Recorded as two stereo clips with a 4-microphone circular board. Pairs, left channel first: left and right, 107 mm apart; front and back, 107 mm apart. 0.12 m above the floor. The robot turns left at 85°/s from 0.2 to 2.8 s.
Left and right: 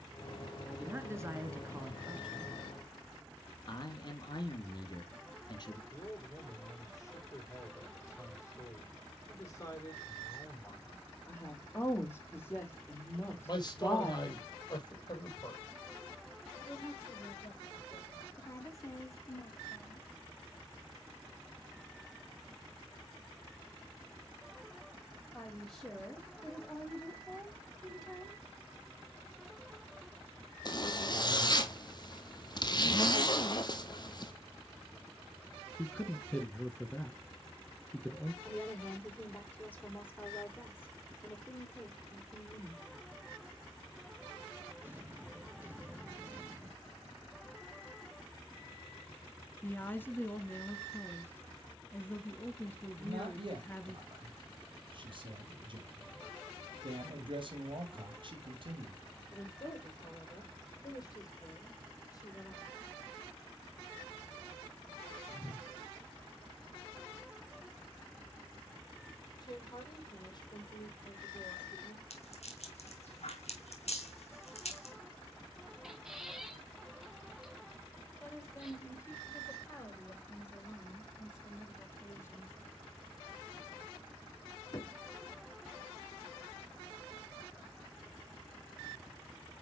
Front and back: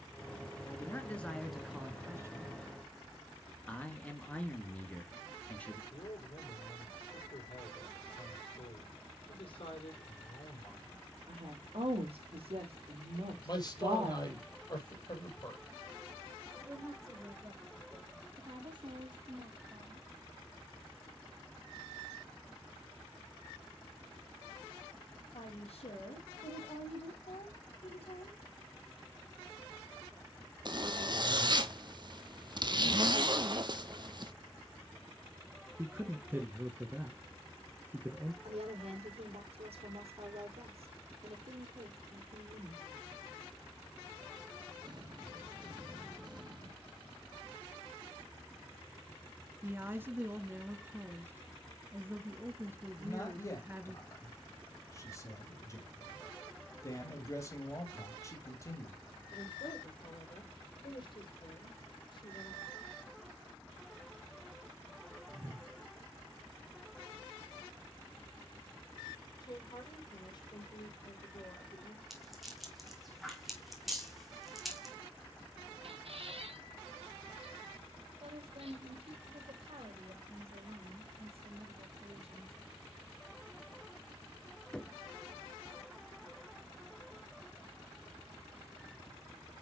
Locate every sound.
0.7 s a man speaking: 20° right, 1.7 m; by 2.5 s straight behind, 1.7 m
3.7 s a man speaking: 70° left, 2 m
5.9 s a man speaking: 25° left, 4.5 m
11.3 s a woman speaking: 160° left, 4.5 m
13.4 s a man speaking: 45° left, 4 m
16.6 s a woman speaking: 125° left, 4 m
18.4 s a woman speaking: 145° left, 3 m
25.3 s a woman speaking: 5° left, 5 m
30.6 s a zipper: 135° left, 1.0 m
35.8 s a man speaking: 150° left, 1.2 m
38.4 s a woman speaking: 165° left, 4.5 m
44.8 s an explosion: 155° right, 1.8 m
49.6 s a woman speaking: 135° left, 1.1 m
53.0 s a man speaking: 60° right, 3 m
59.3 s a woman speaking: 40° left, 4 m
65.3 s a whoosh: 130° left, 4.5 m
69.4 s a woman speaking: 45° left, 4 m
72.1 s a rattle: 90° left, 2.5 m
75.8 s a squeak: 175° right, 1.4 m
78.2 s a woman speaking: 155° left, 5 m
84.7 s knocking: 80° left, 0.9 m